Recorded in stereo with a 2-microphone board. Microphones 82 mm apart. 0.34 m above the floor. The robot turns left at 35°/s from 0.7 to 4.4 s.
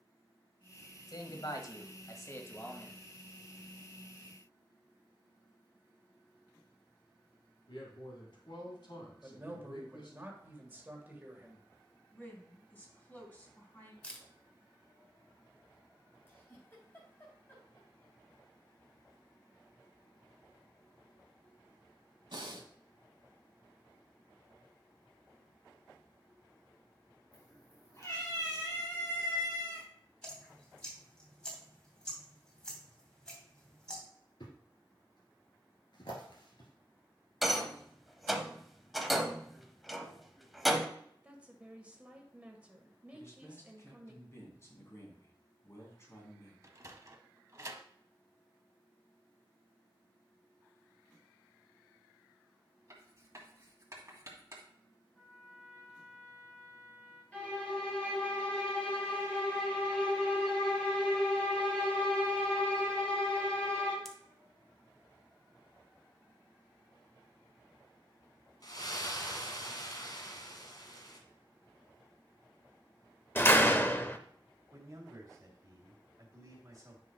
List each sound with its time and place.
1.1 s a man speaking: 90° left, 1.5 m; by 3.0 s 25° left, 1.5 m
7.7 s a man speaking: 65° left (ahead or behind), 3 m
9.2 s a man speaking: 25° right (ahead or behind), 1.6 m
12.1 s a woman speaking: 20° left (ahead or behind), 2.5 m
14.0 s a camera shutter: 15° left (ahead or behind), 1.0 m
16.3 s a giggle: 25° left (ahead or behind), 2.5 m
22.3 s breathing: 60° right (ahead or behind), 1.0 m
27.3 s a cat meowing: 40° left (ahead or behind), 3 m
30.2 s dripping: 10° left (ahead or behind), 2.5 m
34.4 s a thud: 60° left (ahead or behind), 2.5 m
37.4 s a rattle: centre (ahead or behind), 0.7 m
41.2 s a woman speaking: 15° right (ahead or behind), 1.5 m
43.1 s a man speaking: 35° left (ahead or behind), 3 m
46.6 s a sliding door: 40° right (ahead or behind), 0.8 m
52.9 s writing: 35° right (ahead or behind), 2 m
55.1 s a trumpet: 15° left (ahead or behind), 5 m
57.3 s a violin: 15° left (ahead or behind), 4.5 m
64.0 s a pop: centre (ahead or behind), 1.1 m
68.6 s a splash: 55° left (ahead or behind), 1.2 m
73.3 s a door slam: 25° left (ahead or behind), 0.6 m
74.7 s a man speaking: 45° right (ahead or behind), 1.9 m